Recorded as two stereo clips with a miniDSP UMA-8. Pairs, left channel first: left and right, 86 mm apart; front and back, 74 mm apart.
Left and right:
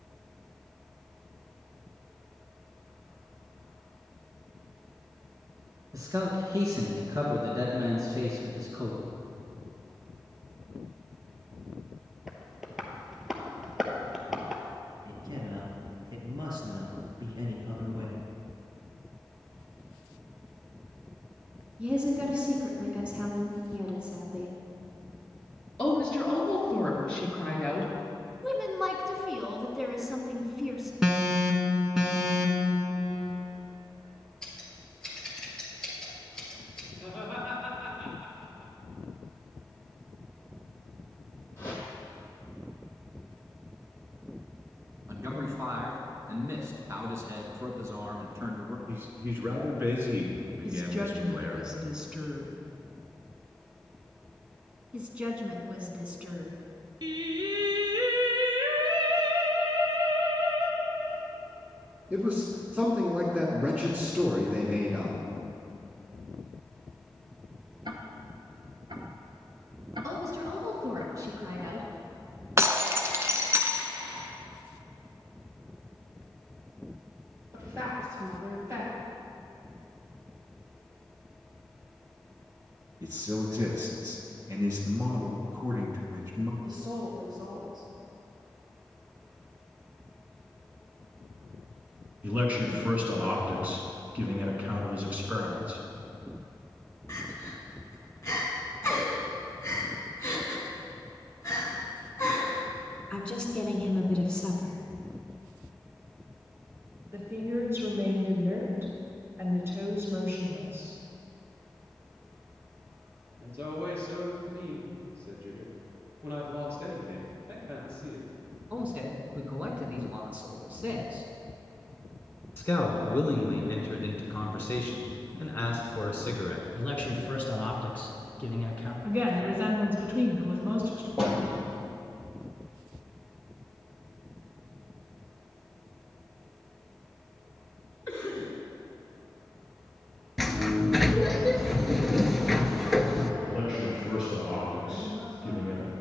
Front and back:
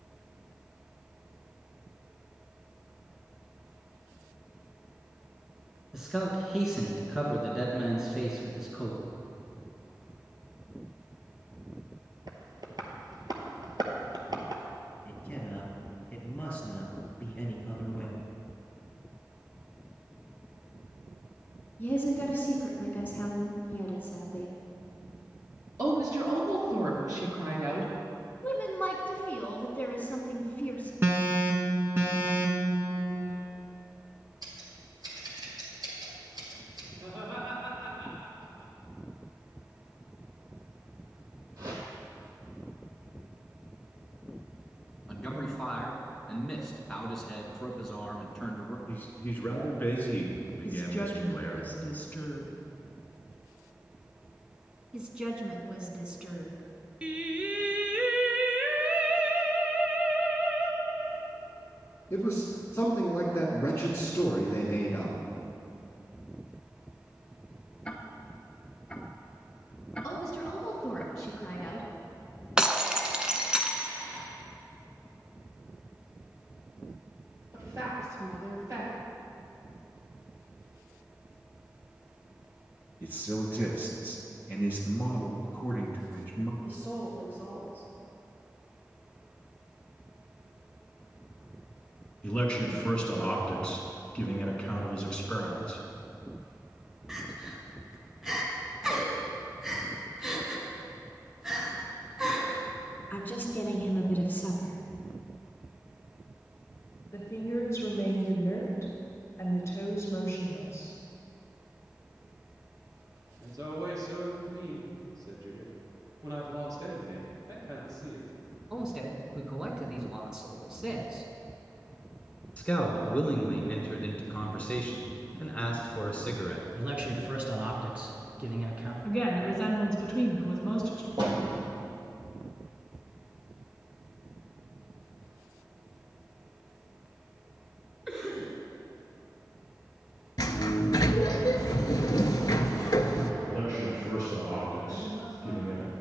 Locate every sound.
5.9 s a man speaking: 100° right, 1.6 m
12.3 s tapping: 175° right, 0.9 m
15.1 s a man speaking: 70° right, 2.5 m
21.8 s a woman speaking: 30° right, 1.7 m
25.8 s a woman speaking: 165° left, 2 m
28.4 s a woman speaking: 5° right, 1.1 m
31.0 s an alarm: 170° right, 1.2 m
34.4 s scissors: 170° left, 2.0 m
37.0 s laughter: straight behind, 3.5 m
41.6 s a whoosh: 145° left, 2 m
45.1 s a man speaking: 85° right, 1.5 m
48.9 s a man speaking: 50° right, 1.5 m
50.6 s a woman speaking: 25° right, 1.1 m
54.9 s a woman speaking: 135° right, 1.0 m
57.0 s singing: 110° right, 0.7 m
62.1 s a man speaking: 30° right, 1.7 m
67.8 s ticking: 75° right, 0.8 m
70.0 s a woman speaking: 75° right, 1.4 m
72.6 s breaking glass: 110° right, 0.7 m
77.5 s a woman speaking: 145° right, 3.5 m
83.0 s a man speaking: 125° right, 2.5 m
86.6 s a woman speaking: 115° right, 3 m
92.2 s a man speaking: 60° right, 1.4 m
97.1 s crying: 110° left, 1.8 m
103.1 s a woman speaking: 25° left, 1.1 m
107.1 s a woman speaking: 40° right, 1.6 m
113.4 s a woman speaking: 150° right, 2.5 m
118.7 s a man speaking: 115° right, 1.2 m
122.6 s a man speaking: 55° left, 1.1 m
126.8 s a man speaking: 140° left, 1.4 m
129.0 s a woman speaking: 65° right, 1.1 m
131.2 s a door slam: 175° right, 3 m
138.1 s a cough: 120° left, 1.5 m
140.4 s a sliding door: straight ahead, 0.5 m
143.4 s a man speaking: 170° right, 2.0 m
144.9 s a man speaking: 170° left, 1.8 m